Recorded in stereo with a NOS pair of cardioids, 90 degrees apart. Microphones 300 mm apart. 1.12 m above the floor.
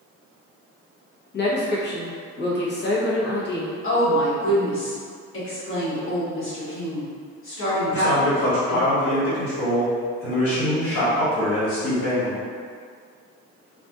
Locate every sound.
1.3 s a woman speaking: 35° left, 0.9 m
3.8 s a woman speaking: 45° left, 1.3 m
7.9 s a man speaking: 55° left, 1.5 m